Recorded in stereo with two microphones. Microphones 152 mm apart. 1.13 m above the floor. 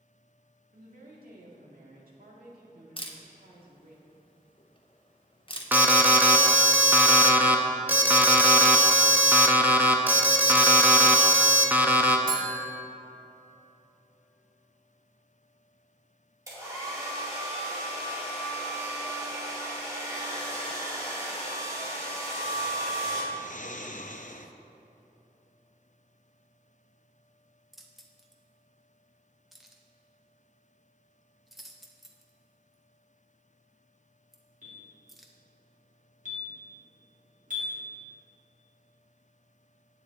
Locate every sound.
0.7 s a woman speaking: 75° right (ahead or behind), 2 m
3.0 s a camera shutter: 35° left (ahead or behind), 0.8 m
5.7 s an alarm: 10° right (ahead or behind), 0.7 m
12.3 s a buzzer: 65° right (ahead or behind), 1.3 m
16.5 s a hair dryer: 20° right (ahead or behind), 2 m
23.3 s snoring: 60° left (ahead or behind), 0.5 m
27.7 s keys jangling: centre (ahead or behind), 0.9 m
34.6 s a bell: 60° right (ahead or behind), 2.5 m